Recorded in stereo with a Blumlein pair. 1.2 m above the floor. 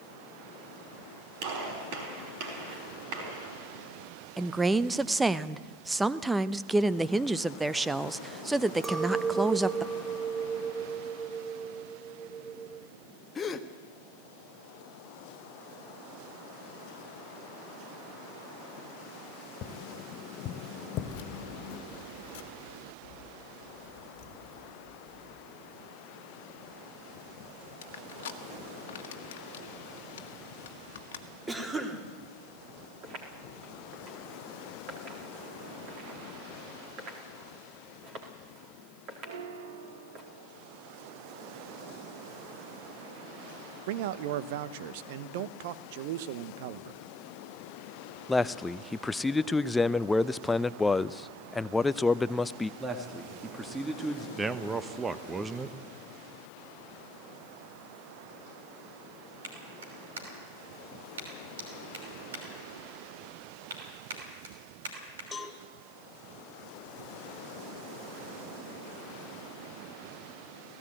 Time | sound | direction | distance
1.4 | a gunshot | 50° right | 4.5 m
4.4 | a woman speaking | 10° right | 0.7 m
8.8 | a clink | 10° right | 0.7 m
13.3 | a gasp | 15° left | 1.2 m
19.6 | tapping | 35° left | 0.9 m
21.1 | keys jangling | 50° left | 1.8 m
27.8 | crushing | 60° left | 1.6 m
31.5 | a cough | 10° right | 3 m
33.0 | footsteps | 35° right | 4 m
39.2 | a piano | 55° right | 1.8 m
43.9 | a man speaking | 50° right | 0.9 m
48.3 | a man speaking | 10° left | 0.5 m
52.8 | a man speaking | 15° right | 2 m
54.4 | a man speaking | 15° right | 1.0 m
59.4 | a clap | 65° right | 5.5 m
65.3 | a cowbell | 10° left | 3.5 m